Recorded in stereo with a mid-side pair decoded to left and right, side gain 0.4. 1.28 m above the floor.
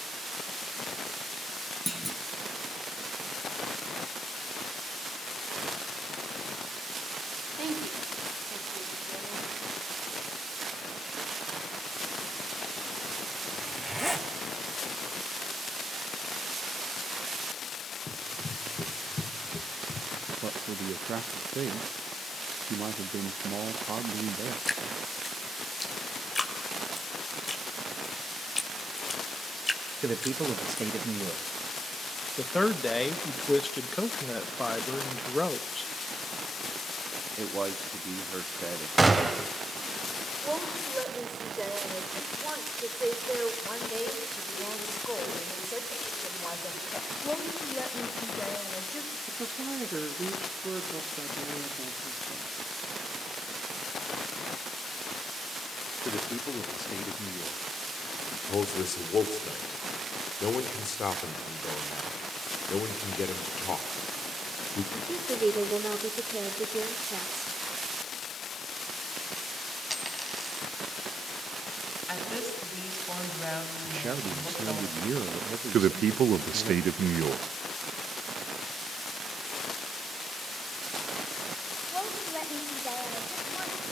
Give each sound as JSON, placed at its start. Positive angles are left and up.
{"t": 1.9, "sound": "a clunk", "azimuth_deg": 0, "distance_m": 3.5}
{"t": 7.6, "sound": "a woman speaking", "azimuth_deg": -60, "distance_m": 4.5}
{"t": 13.5, "sound": "a zipper", "azimuth_deg": -5, "distance_m": 4.0}
{"t": 18.1, "sound": "running footsteps", "azimuth_deg": 30, "distance_m": 5.5}
{"t": 20.4, "sound": "a man speaking", "azimuth_deg": -65, "distance_m": 1.1}
{"t": 24.6, "sound": "dripping", "azimuth_deg": 25, "distance_m": 3.5}
{"t": 30.0, "sound": "a man speaking", "azimuth_deg": -35, "distance_m": 2.0}
{"t": 32.4, "sound": "a man speaking", "azimuth_deg": 15, "distance_m": 1.5}
{"t": 37.4, "sound": "a man speaking", "azimuth_deg": -35, "distance_m": 1.8}
{"t": 39.0, "sound": "a gunshot", "azimuth_deg": -25, "distance_m": 3.0}
{"t": 40.4, "sound": "a woman speaking", "azimuth_deg": -20, "distance_m": 4.5}
{"t": 43.6, "sound": "a woman speaking", "azimuth_deg": 10, "distance_m": 7.5}
{"t": 47.2, "sound": "a woman speaking", "azimuth_deg": 15, "distance_m": 7.0}
{"t": 49.3, "sound": "a woman speaking", "azimuth_deg": -30, "distance_m": 3.0}
{"t": 56.0, "sound": "a man speaking", "azimuth_deg": 30, "distance_m": 3.0}
{"t": 58.5, "sound": "a man speaking", "azimuth_deg": 50, "distance_m": 3.0}
{"t": 64.9, "sound": "a woman speaking", "azimuth_deg": -25, "distance_m": 4.0}
{"t": 69.9, "sound": "a dropped coin", "azimuth_deg": 5, "distance_m": 3.0}
{"t": 72.1, "sound": "a woman speaking", "azimuth_deg": 10, "distance_m": 7.5}
{"t": 73.8, "sound": "a man speaking", "azimuth_deg": -55, "distance_m": 1.3}
{"t": 75.7, "sound": "a man speaking", "azimuth_deg": -65, "distance_m": 0.8}
{"t": 81.9, "sound": "a woman speaking", "azimuth_deg": 10, "distance_m": 7.0}